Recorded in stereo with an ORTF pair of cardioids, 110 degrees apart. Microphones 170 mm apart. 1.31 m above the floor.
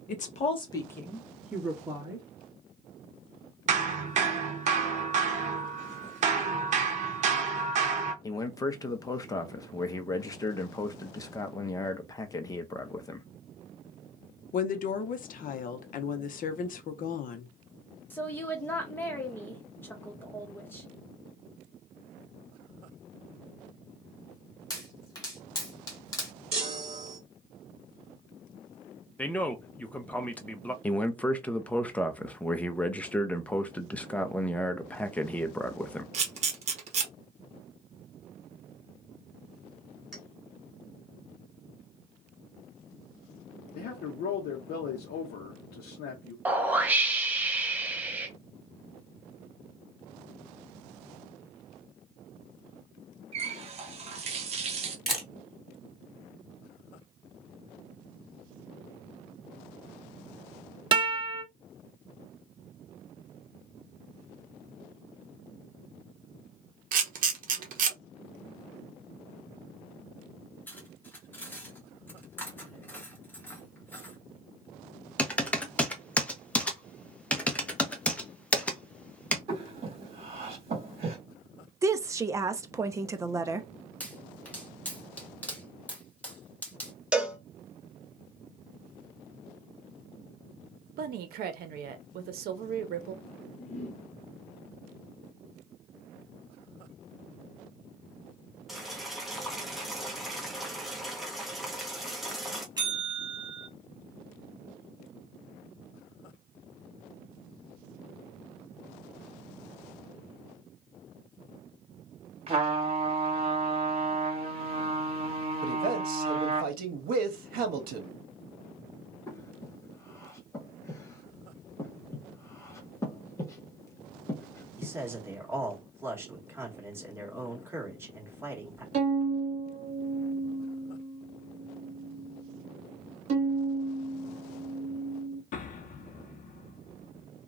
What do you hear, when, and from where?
0.1 s a woman speaking: 55° left, 1.0 m; by 2.3 s 20° right, 1.9 m
3.7 s hammering: 45° right, 0.9 m
8.2 s a man speaking: 20° left, 0.6 m
14.5 s a woman speaking: 55° left, 0.7 m
18.1 s a woman speaking: 10° left, 1.1 m
24.7 s a pop: 20° left, 1.6 m
26.5 s a chime: 40° right, 1.6 m
29.2 s a man speaking: 10° left, 0.6 m
30.8 s a man speaking: 10° left, 0.6 m
36.1 s a camera shutter: 40° right, 1.2 m
40.1 s a clink: straight ahead, 2.0 m
43.8 s a man speaking: 70° left, 0.7 m
46.5 s a whoosh: 10° right, 0.7 m
53.3 s a running tap: 40° right, 0.8 m
55.1 s a camera shutter: straight ahead, 2 m
60.9 s a guitar: 30° right, 1.1 m
66.9 s a camera shutter: 55° right, 0.8 m
70.7 s cutlery clinking: 10° left, 1.1 m
75.2 s typing on a keyboard: 10° left, 0.7 m
79.5 s breathing: 40° right, 2.0 m
81.8 s a woman speaking: 20° right, 0.5 m
84.0 s a pop: 10° left, 1.5 m
87.1 s a cowbell: 5° right, 0.8 m
91.0 s a woman speaking: 65° right, 0.8 m
93.2 s a whoosh: 40° left, 1.0 m
98.7 s boiling: straight ahead, 0.9 m
102.8 s a bell: 25° right, 1.3 m
112.5 s a trumpet: 40° right, 1.9 m
115.6 s a man speaking: 65° right, 1.0 m
119.3 s breathing: 15° left, 0.9 m
124.8 s a man speaking: 15° right, 1.8 m
128.9 s a violin: 45° right, 1.9 m
135.5 s an explosion: 50° left, 0.7 m